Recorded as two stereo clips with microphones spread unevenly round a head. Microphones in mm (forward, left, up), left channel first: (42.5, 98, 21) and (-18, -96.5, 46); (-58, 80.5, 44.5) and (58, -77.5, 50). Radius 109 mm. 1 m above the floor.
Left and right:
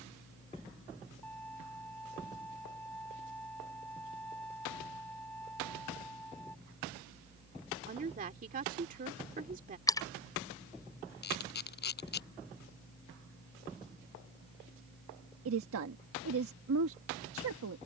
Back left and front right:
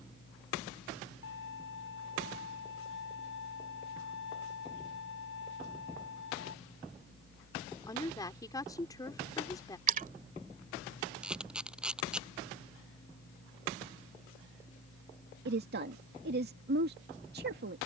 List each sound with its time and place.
1.2 s a violin: 155° left
7.9 s a woman speaking: 160° right
9.9 s a splash: straight ahead
11.2 s a camera shutter: 30° left
15.4 s a woman speaking: 90° right